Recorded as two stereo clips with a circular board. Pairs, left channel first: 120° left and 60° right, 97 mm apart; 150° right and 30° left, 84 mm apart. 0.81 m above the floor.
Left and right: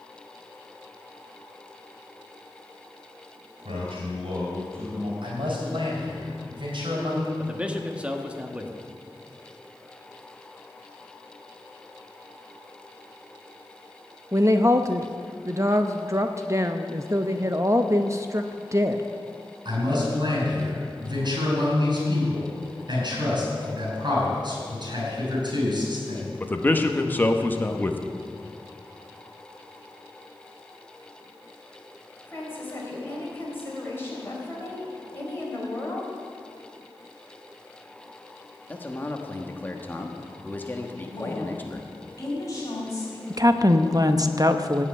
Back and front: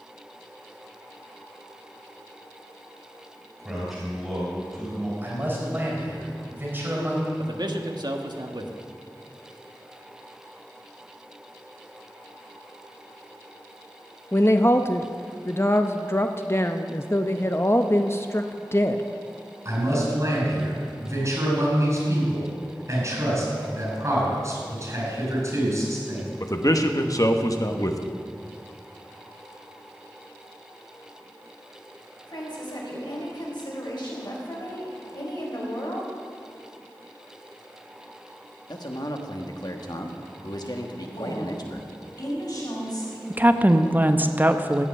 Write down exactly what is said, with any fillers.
Crouching low to the moment. I must land here. Venture among them. But the bishop himself was not with me. When they halted, the dogs dropped down as though they had all been struck dead. I must land here, venture among these people, and trust in that providence which had hitherto sustained. But the bishop himself was not with them. Francis, have you any consideration left for me? Any in the world? That's a monoplane, declared Tom, who was getting to be quite an expert. Captain glanced doubtfully.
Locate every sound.
3.6 s a man speaking: 55° right, 3 m
5.2 s a man speaking: 35° right, 4 m
7.4 s a man speaking: 15° left, 1.3 m
14.3 s a woman speaking: 105° right, 0.5 m
19.6 s a man speaking: 20° right, 5.5 m
26.4 s a man speaking: 175° right, 0.9 m
32.3 s a woman speaking: 175° right, 3.5 m
38.7 s a man speaking: 175° right, 1.2 m
41.1 s a woman speaking: 175° left, 4.5 m
43.3 s a woman speaking: 30° right, 0.7 m